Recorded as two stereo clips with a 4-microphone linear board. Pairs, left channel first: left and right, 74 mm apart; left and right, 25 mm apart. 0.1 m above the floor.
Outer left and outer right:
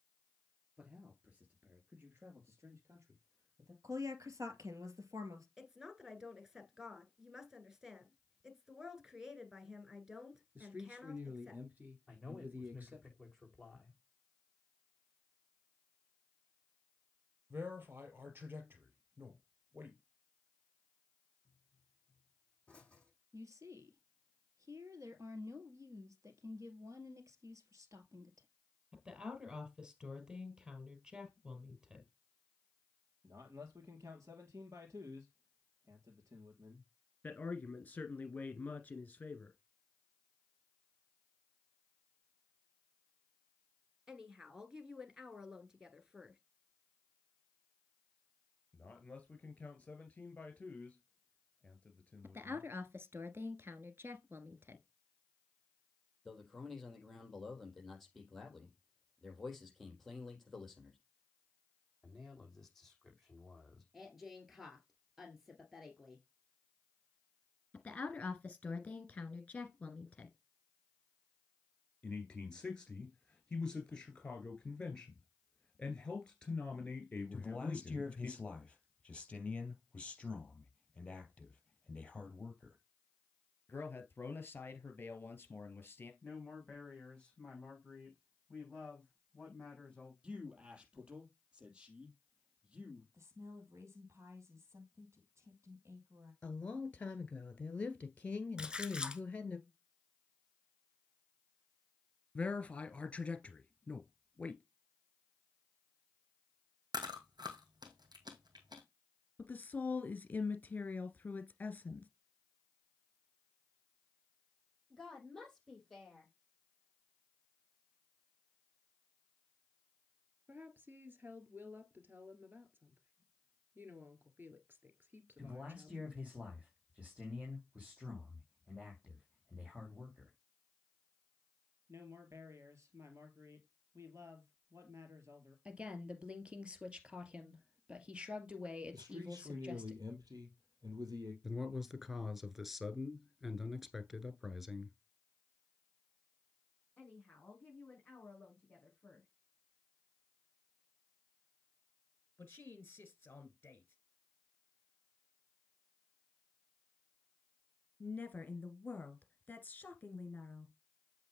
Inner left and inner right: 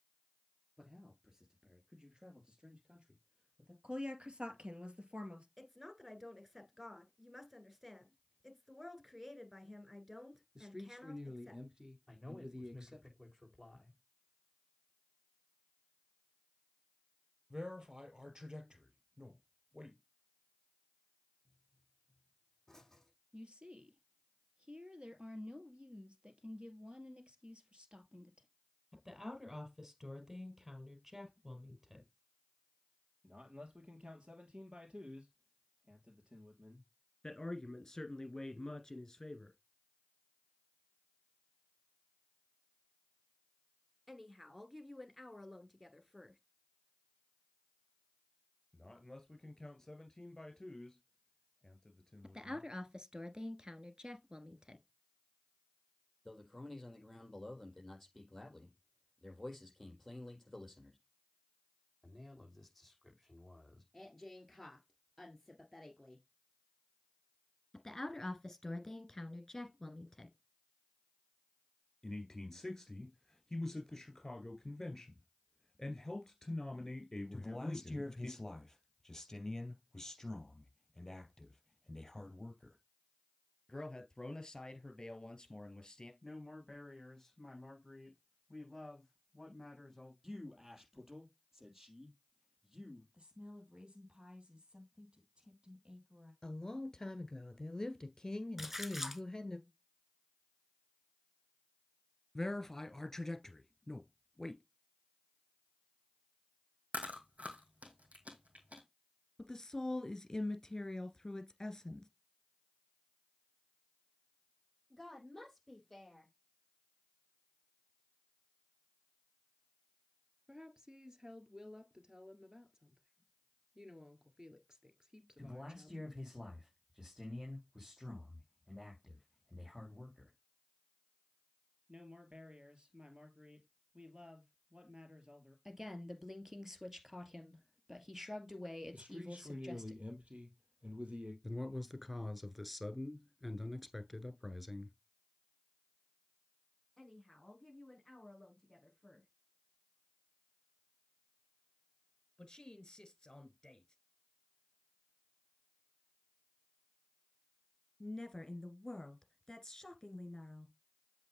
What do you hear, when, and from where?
0.8 s a man speaking: 15° right (ahead or behind), 2.5 m; by 3.7 s 45° right (ahead or behind), 3 m
3.8 s a woman speaking: 50° right (ahead or behind), 2 m
5.6 s a woman speaking: 5° right (ahead or behind), 1.7 m
10.6 s a man speaking: 25° right (ahead or behind), 1.9 m
12.1 s a man speaking: 5° left (ahead or behind), 5.5 m
17.5 s a man speaking: 30° right (ahead or behind), 3 m
21.4 s a pop: 15° left (ahead or behind), 5.5 m
23.3 s a woman speaking: 50° right (ahead or behind), 2 m
28.9 s a woman speaking: 10° right (ahead or behind), 2.5 m
33.2 s a man speaking: 45° right (ahead or behind), 2.5 m
37.2 s a man speaking: 20° left (ahead or behind), 1.6 m
44.1 s a woman speaking: 10° right (ahead or behind), 1.2 m
48.7 s a man speaking: 20° left (ahead or behind), 1.7 m
52.2 s a woman speaking: 35° right (ahead or behind), 1.3 m
56.2 s a man speaking: centre (ahead or behind), 4 m
62.0 s a man speaking: 5° left (ahead or behind), 5.5 m
63.9 s a woman speaking: 5° right (ahead or behind), 1.9 m
67.7 s a woman speaking: 20° left (ahead or behind), 1.7 m
72.0 s a man speaking: 10° left (ahead or behind), 2 m
77.3 s a man speaking: 15° left (ahead or behind), 2.5 m
83.7 s a man speaking: 30° left (ahead or behind), 1.7 m
86.2 s a man speaking: 15° left (ahead or behind), 5 m
90.2 s a man speaking: 15° right (ahead or behind), 3 m
93.1 s a woman speaking: 40° right (ahead or behind), 2.5 m
96.4 s a woman speaking: 20° left (ahead or behind), 1.4 m
98.6 s a splash: 15° right (ahead or behind), 0.7 m
102.3 s a man speaking: 15° left (ahead or behind), 1.3 m
106.9 s chewing: 75° right (ahead or behind), 2.5 m
109.4 s a woman speaking: 25° left (ahead or behind), 1.2 m
114.9 s a woman speaking: 5° left (ahead or behind), 4.5 m
120.5 s a woman speaking: 30° right (ahead or behind), 1.8 m
125.4 s a man speaking: 15° right (ahead or behind), 3.5 m
131.9 s a man speaking: 40° right (ahead or behind), 2.5 m
135.7 s a woman speaking: 15° right (ahead or behind), 2 m
138.9 s a man speaking: 60° right (ahead or behind), 2.5 m
141.4 s a man speaking: 5° right (ahead or behind), 1.2 m
147.0 s a woman speaking: 20° left (ahead or behind), 4.5 m
152.4 s a man speaking: 25° left (ahead or behind), 1.2 m
158.0 s a woman speaking: 25° left (ahead or behind), 1.2 m